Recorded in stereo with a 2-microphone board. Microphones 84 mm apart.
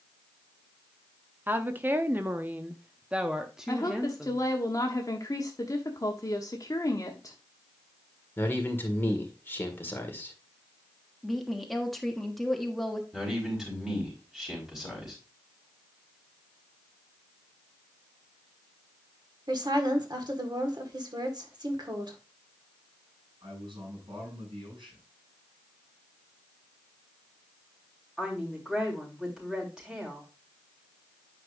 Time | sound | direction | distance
1.5 | a woman speaking | 25° right (ahead or behind) | 0.9 m
3.7 | a woman speaking | 45° left (ahead or behind) | 1.0 m
8.4 | a man speaking | 25° left (ahead or behind) | 1.8 m
11.2 | a woman speaking | centre (ahead or behind) | 1.3 m
13.1 | a man speaking | 5° right (ahead or behind) | 4 m
19.5 | a woman speaking | 55° right (ahead or behind) | 1.6 m
23.4 | a man speaking | 75° right (ahead or behind) | 6.5 m
28.2 | a woman speaking | 10° right (ahead or behind) | 4 m